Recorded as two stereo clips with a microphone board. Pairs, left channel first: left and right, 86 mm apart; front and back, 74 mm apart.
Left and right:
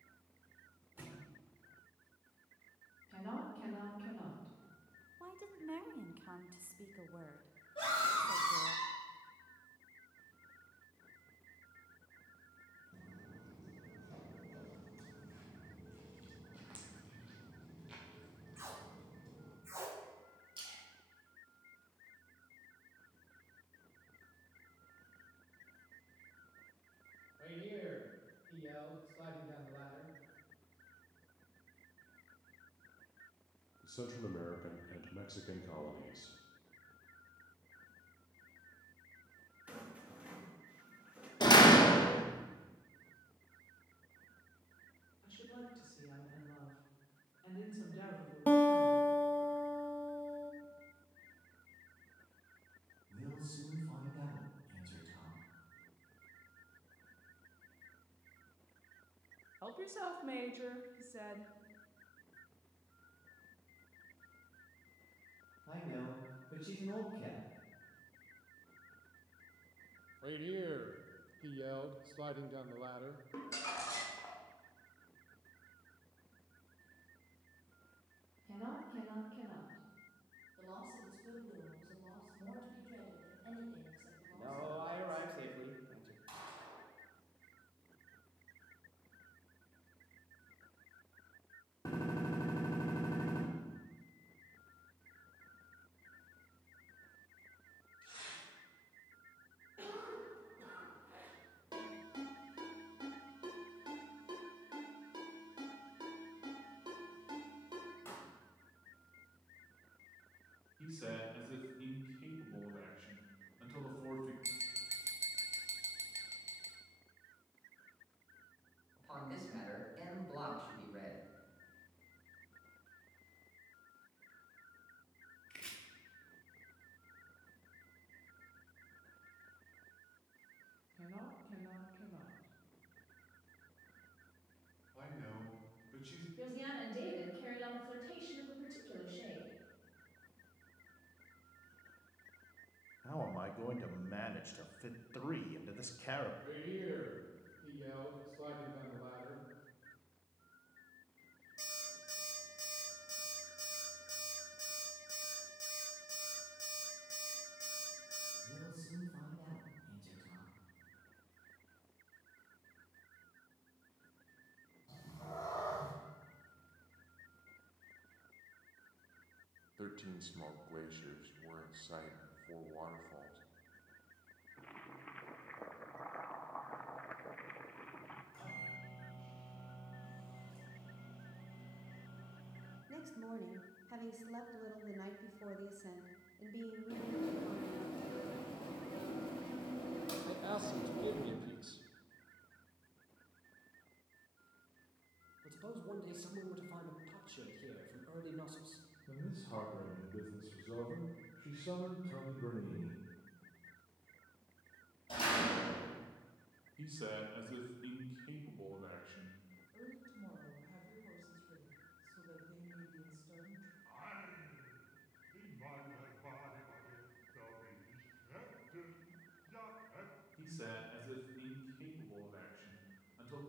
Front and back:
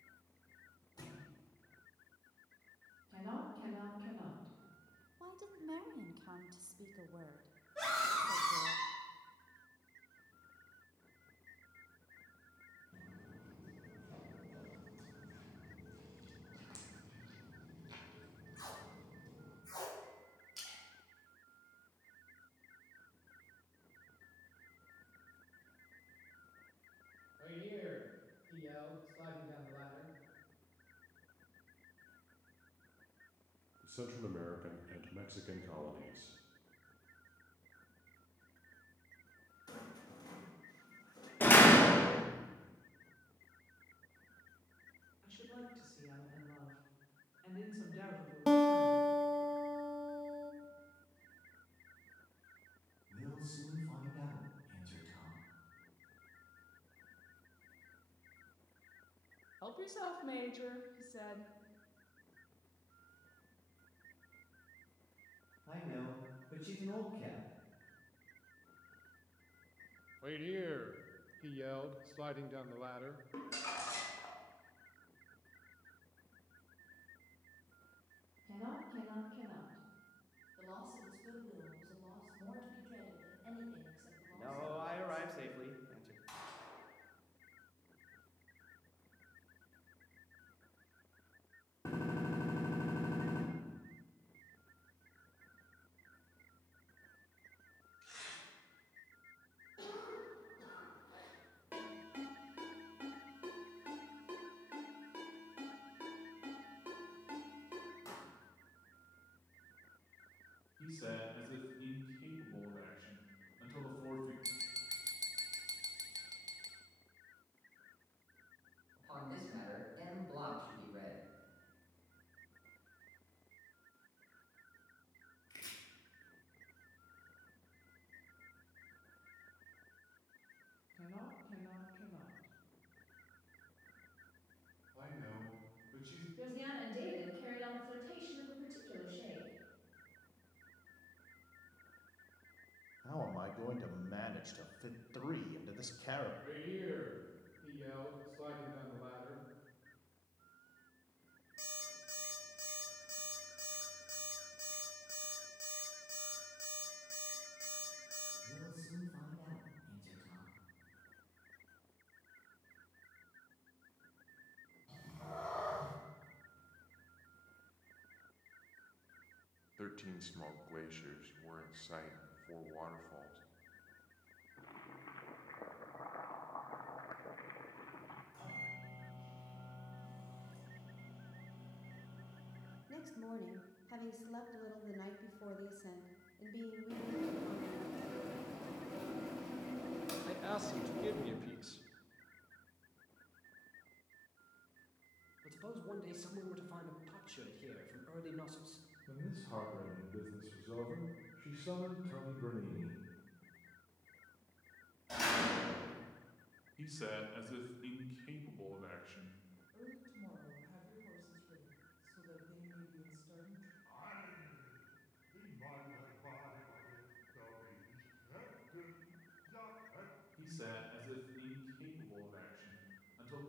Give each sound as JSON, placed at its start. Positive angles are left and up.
{"t": 1.0, "sound": "a thud", "azimuth_deg": -25, "distance_m": 2.0}
{"t": 3.1, "sound": "a woman speaking", "azimuth_deg": 180, "distance_m": 3.5}
{"t": 5.2, "sound": "a woman speaking", "azimuth_deg": -160, "distance_m": 0.6}
{"t": 7.8, "sound": "a scream", "azimuth_deg": 85, "distance_m": 5.0}
{"t": 12.9, "sound": "footsteps", "azimuth_deg": -110, "distance_m": 2.5}
{"t": 18.6, "sound": "tape being pulled", "azimuth_deg": -30, "distance_m": 1.5}
{"t": 20.6, "sound": "a splash", "azimuth_deg": -90, "distance_m": 2.5}
{"t": 27.4, "sound": "a man speaking", "azimuth_deg": 25, "distance_m": 4.5}
{"t": 33.8, "sound": "a man speaking", "azimuth_deg": 125, "distance_m": 0.7}
{"t": 39.7, "sound": "a rattle", "azimuth_deg": -15, "distance_m": 1.3}
{"t": 41.4, "sound": "a door slam", "azimuth_deg": 60, "distance_m": 1.0}
{"t": 45.2, "sound": "a woman speaking", "azimuth_deg": 75, "distance_m": 4.5}
{"t": 48.5, "sound": "a guitar", "azimuth_deg": 100, "distance_m": 0.7}
{"t": 53.1, "sound": "a man speaking", "azimuth_deg": -75, "distance_m": 4.0}
{"t": 59.6, "sound": "a woman speaking", "azimuth_deg": -25, "distance_m": 1.0}
{"t": 65.7, "sound": "a man speaking", "azimuth_deg": 50, "distance_m": 1.5}
{"t": 70.2, "sound": "a man speaking", "azimuth_deg": -105, "distance_m": 0.6}
{"t": 73.3, "sound": "crumpling", "azimuth_deg": 40, "distance_m": 1.9}
{"t": 78.5, "sound": "a woman speaking", "azimuth_deg": -150, "distance_m": 2.0}
{"t": 80.6, "sound": "a woman speaking", "azimuth_deg": -100, "distance_m": 3.0}
{"t": 84.3, "sound": "a man speaking", "azimuth_deg": -90, "distance_m": 1.3}
{"t": 86.3, "sound": "a gunshot", "azimuth_deg": -85, "distance_m": 4.5}
{"t": 91.8, "sound": "a gunshot", "azimuth_deg": 45, "distance_m": 2.5}
{"t": 98.0, "sound": "tearing paper", "azimuth_deg": 85, "distance_m": 5.0}
{"t": 99.8, "sound": "a cough", "azimuth_deg": -20, "distance_m": 1.5}
{"t": 101.7, "sound": "a ringtone", "azimuth_deg": -115, "distance_m": 2.5}
{"t": 108.0, "sound": "a pop", "azimuth_deg": 35, "distance_m": 2.0}
{"t": 110.8, "sound": "a man speaking", "azimuth_deg": -10, "distance_m": 2.5}
{"t": 114.4, "sound": "tapping", "azimuth_deg": -145, "distance_m": 1.0}
{"t": 119.0, "sound": "a man speaking", "azimuth_deg": 180, "distance_m": 4.5}
{"t": 125.5, "sound": "chopping", "azimuth_deg": 10, "distance_m": 1.8}
{"t": 130.9, "sound": "a woman speaking", "azimuth_deg": -35, "distance_m": 1.3}
{"t": 134.9, "sound": "a man speaking", "azimuth_deg": -175, "distance_m": 3.0}
{"t": 136.4, "sound": "a woman speaking", "azimuth_deg": -140, "distance_m": 3.0}
{"t": 143.0, "sound": "a man speaking", "azimuth_deg": 30, "distance_m": 0.9}
{"t": 146.4, "sound": "a man speaking", "azimuth_deg": -110, "distance_m": 2.5}
{"t": 151.6, "sound": "an alarm clock", "azimuth_deg": 45, "distance_m": 3.5}
{"t": 158.4, "sound": "a man speaking", "azimuth_deg": -55, "distance_m": 2.0}
{"t": 164.9, "sound": "a cat meowing", "azimuth_deg": 70, "distance_m": 1.8}
{"t": 169.8, "sound": "a man speaking", "azimuth_deg": -80, "distance_m": 0.8}
{"t": 174.6, "sound": "boiling", "azimuth_deg": 15, "distance_m": 0.6}
{"t": 178.3, "sound": "a microwave", "azimuth_deg": 15, "distance_m": 5.0}
{"t": 182.9, "sound": "a woman speaking", "azimuth_deg": -35, "distance_m": 0.9}
{"t": 186.9, "sound": "dishes clattering", "azimuth_deg": 95, "distance_m": 2.0}
{"t": 190.3, "sound": "a man speaking", "azimuth_deg": -100, "distance_m": 0.8}
{"t": 195.4, "sound": "a man speaking", "azimuth_deg": -100, "distance_m": 1.2}
{"t": 199.1, "sound": "a man speaking", "azimuth_deg": 75, "distance_m": 1.6}
{"t": 205.1, "sound": "a door slam", "azimuth_deg": 90, "distance_m": 5.0}
{"t": 206.8, "sound": "a man speaking", "azimuth_deg": -90, "distance_m": 1.5}
{"t": 209.7, "sound": "a woman speaking", "azimuth_deg": -140, "distance_m": 2.0}
{"t": 213.8, "sound": "singing", "azimuth_deg": -10, "distance_m": 1.4}
{"t": 220.4, "sound": "a man speaking", "azimuth_deg": -145, "distance_m": 2.0}